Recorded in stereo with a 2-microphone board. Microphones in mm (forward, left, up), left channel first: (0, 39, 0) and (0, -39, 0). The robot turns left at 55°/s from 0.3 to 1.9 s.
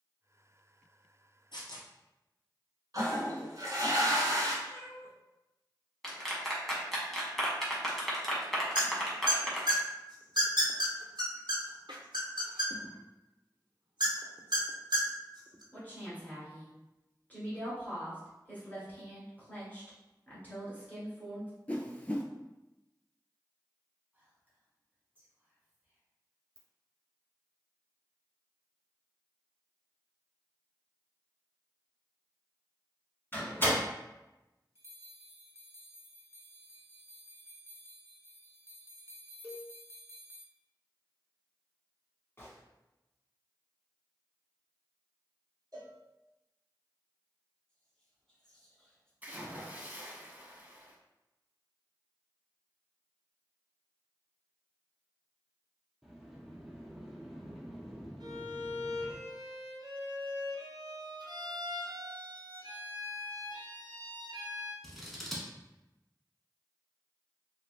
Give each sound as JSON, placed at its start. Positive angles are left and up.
{"t": 1.5, "sound": "tearing paper", "side_deg": 80, "distance_m": 1.0}
{"t": 2.9, "sound": "a toilet flushing", "side_deg": -50, "distance_m": 1.1}
{"t": 4.7, "sound": "a cat meowing", "side_deg": 35, "distance_m": 1.2}
{"t": 6.0, "sound": "a clap", "side_deg": 5, "distance_m": 1.0}
{"t": 8.8, "sound": "a squeak", "side_deg": -75, "distance_m": 0.7}
{"t": 15.7, "sound": "a woman speaking", "side_deg": 20, "distance_m": 1.9}
{"t": 21.7, "sound": "a whoosh", "side_deg": 20, "distance_m": 0.5}
{"t": 24.1, "sound": "whispering", "side_deg": -25, "distance_m": 1.5}
{"t": 26.6, "sound": "a ringtone", "side_deg": 55, "distance_m": 0.9}
{"t": 33.3, "sound": "a door slam", "side_deg": 25, "distance_m": 1.4}
{"t": 34.8, "sound": "a bell", "side_deg": -35, "distance_m": 0.6}
{"t": 39.4, "sound": "a cowbell", "side_deg": -25, "distance_m": 0.7}
{"t": 42.4, "sound": "a gunshot", "side_deg": 35, "distance_m": 1.0}
{"t": 45.7, "sound": "a cowbell", "side_deg": -50, "distance_m": 1.2}
{"t": 47.7, "sound": "whispering", "side_deg": 10, "distance_m": 1.6}
{"t": 49.2, "sound": "a splash", "side_deg": -25, "distance_m": 0.6}
{"t": 56.0, "sound": "a sliding door", "side_deg": 0, "distance_m": 0.8}
{"t": 58.2, "sound": "a violin", "side_deg": -70, "distance_m": 1.0}
{"t": 64.8, "sound": "scissors", "side_deg": 0, "distance_m": 0.9}